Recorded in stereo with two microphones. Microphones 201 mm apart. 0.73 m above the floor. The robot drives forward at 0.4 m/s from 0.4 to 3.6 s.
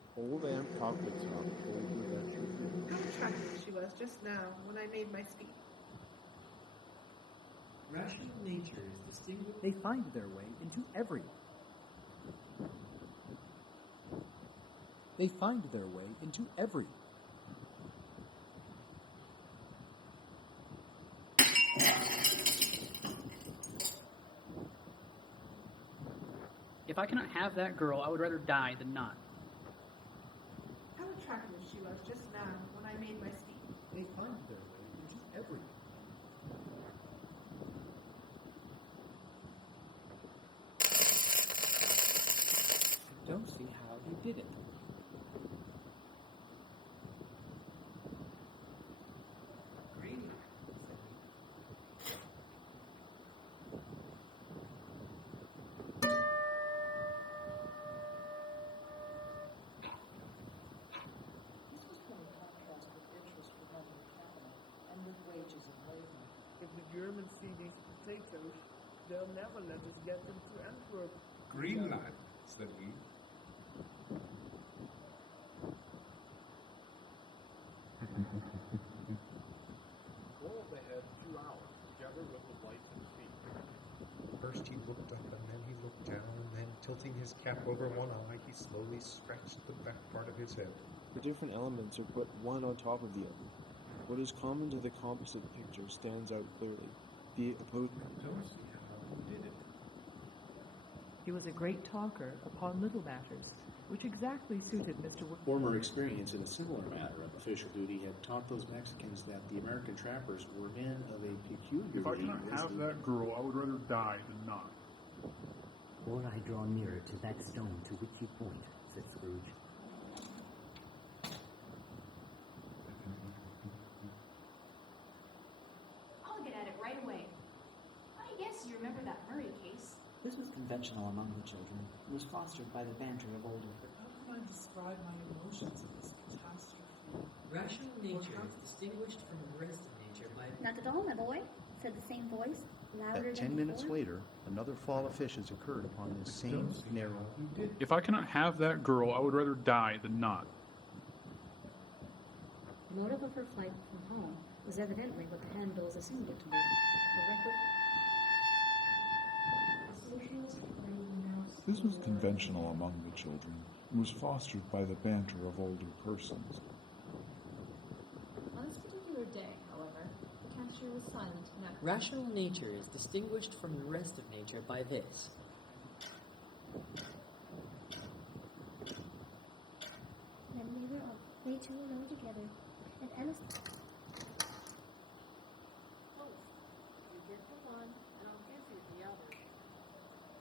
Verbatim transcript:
Old Aunt Pocketop told her that she did. How attractive she was just now when I made my speech. Rational nature is distinguished. They find their way into everyone. They find their way into everyone. If I cannot have that girl, I would rather die than not. How attractive she was just now when I made my speech. They find their way into everyone. I don't see how you did it. If the Germans see these potatoes, they'll never let us get them to Antwerp. Greenland, said he. Well, they had two hours together with the lights and feet. First he looked up and then he looked down, and then tilting his cap over one eye, he slowly scratched the back part of his head. The different elements are put one on top of the other. What is common to the composite picture stands out clearly. The opposing. Don't see how he did it. He was a great talker upon little matters, which exactly suited Mister Wood. Former experience in a similar matter of official duty had taught those Mexicans that the American trappers were men of a peculiar. If I cannot have that girl, I would rather die than not. Or I draw nearer to that stone to which you point, said Scrooge. You remember that Murray case? This was conventional among the children. It was fostered by the banter of older. But how can I describe my emotions in this catastrophe? Rational nature is distinguished from the rest of nature by... Not at all, my boy, said the same voice, louder At ten than minutes before. Later, another fall of fishes occurred upon this same narrow... If I cannot have that girl, I would rather die than not. The motive of her flight from home was evidently what the handbills assumed it to be. The record... This was conventional among the children and was fostered by the banter of older persons. On this particular day, however, the cashier was silent and active. Rational nature is distinguished from the rest of nature by this. Then they were all, they two alone together, and Emma... Oh, you get the one, and I'll give you the other.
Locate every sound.
0.2 s a man speaking: 25° right (ahead or behind), 0.6 m; by 2.8 s 15° right (ahead or behind), 0.9 m
2.9 s a woman speaking: 60° right (ahead or behind), 2.5 m; by 5.6 s 55° right (ahead or behind), 2.5 m
7.9 s a man speaking: 50° right (ahead or behind), 6 m
9.6 s a man speaking: 10° left (ahead or behind), 0.8 m
15.2 s a man speaking: 25° left (ahead or behind), 0.5 m
21.4 s breaking glass: 45° right (ahead or behind), 2 m
26.9 s a man speaking: 5° right (ahead or behind), 1.0 m
31.0 s a woman speaking: 30° right (ahead or behind), 6 m
33.9 s a man speaking: 60° right (ahead or behind), 4.5 m
40.8 s frying: 40° left (ahead or behind), 1.0 m
43.1 s a man speaking: 30° right (ahead or behind), 1.0 m
49.9 s a man speaking: 80° right, 7.5 m
52.0 s chopping: 85° right, 5 m
56.0 s a guitar: 20° left (ahead or behind), 3 m
59.8 s ticking: 60° right (ahead or behind), 1.8 m
61.7 s a woman speaking: 30° left (ahead or behind), 4 m
66.6 s a woman speaking: 10° left (ahead or behind), 1.6 m
71.5 s a man speaking: 55° left (ahead or behind), 2.5 m
78.0 s laughter: 20° right (ahead or behind), 0.7 m
80.4 s a man speaking: 10° left (ahead or behind), 2.0 m
84.4 s a man speaking: 55° left (ahead or behind), 1.7 m
91.2 s a man speaking: 35° right (ahead or behind), 0.6 m
98.0 s a man speaking: 80° right, 5.5 m
101.3 s a woman speaking: 10° left (ahead or behind), 0.8 m
105.5 s a man speaking: 35° left (ahead or behind), 1.8 m
111.9 s a man speaking: 20° right (ahead or behind), 1.3 m
116.1 s a man speaking: 10° right (ahead or behind), 1.3 m
119.8 s a drawer: 30° left (ahead or behind), 3 m
122.8 s laughter: 70° right (ahead or behind), 4 m
126.2 s a woman speaking: centre (ahead or behind), 5 m
130.2 s a man speaking: 30° right (ahead or behind), 2.5 m
134.0 s a woman speaking: 30° right (ahead or behind), 4 m
137.5 s a man speaking: 65° right (ahead or behind), 7 m
140.6 s a woman speaking: 45° right (ahead or behind), 2 m
143.1 s a man speaking: centre (ahead or behind), 0.8 m
146.3 s a man speaking: 70° right (ahead or behind), 4.5 m
147.8 s a man speaking: 5° right (ahead or behind), 0.6 m
152.9 s a woman speaking: 55° right (ahead or behind), 2.5 m
156.5 s a trumpet: 25° left (ahead or behind), 1.5 m
159.9 s a woman speaking: 55° right (ahead or behind), 8 m
161.7 s a man speaking: 30° left (ahead or behind), 0.8 m
168.6 s a woman speaking: 20° right (ahead or behind), 2.5 m
171.8 s a man speaking: 25° left (ahead or behind), 1.4 m
176.0 s ticking: 25° left (ahead or behind), 7 m
180.5 s a woman speaking: 40° right (ahead or behind), 1.4 m
183.5 s keys jangling: 20° right (ahead or behind), 0.7 m
186.2 s a woman speaking: 65° right (ahead or behind), 2.5 m
189.3 s a finger snap: centre (ahead or behind), 9 m